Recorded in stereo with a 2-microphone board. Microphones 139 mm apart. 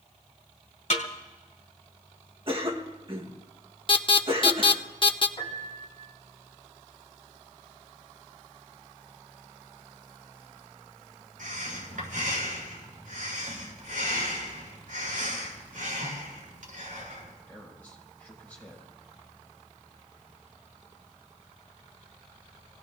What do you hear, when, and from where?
0.9 s a snare drum: 55° left (ahead or behind), 2.5 m
2.5 s a cough: 40° right (ahead or behind), 1.4 m
3.9 s an alarm: 40° left (ahead or behind), 0.8 m
5.4 s a piano: 25° left (ahead or behind), 4 m
11.4 s breathing: 65° right (ahead or behind), 6.5 m
17.5 s a man speaking: 10° left (ahead or behind), 5.5 m